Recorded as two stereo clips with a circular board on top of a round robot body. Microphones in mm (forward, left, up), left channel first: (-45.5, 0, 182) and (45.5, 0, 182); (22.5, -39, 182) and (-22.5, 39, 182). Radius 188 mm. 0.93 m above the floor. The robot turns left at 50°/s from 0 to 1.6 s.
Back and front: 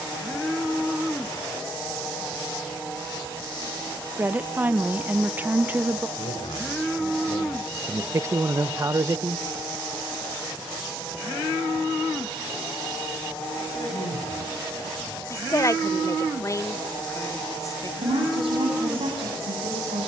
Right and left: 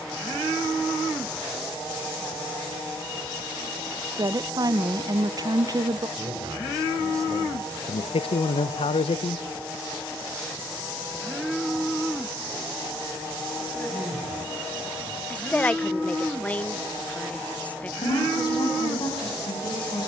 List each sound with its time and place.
4.2 s a woman speaking: 70° left, 0.7 m
6.2 s a man speaking: 175° left, 5 m
7.9 s a man speaking: 60° right, 0.9 m
13.7 s a man speaking: 135° right, 9.5 m
15.3 s a woman speaking: 130° right, 0.9 m
18.0 s a woman speaking: 20° right, 8 m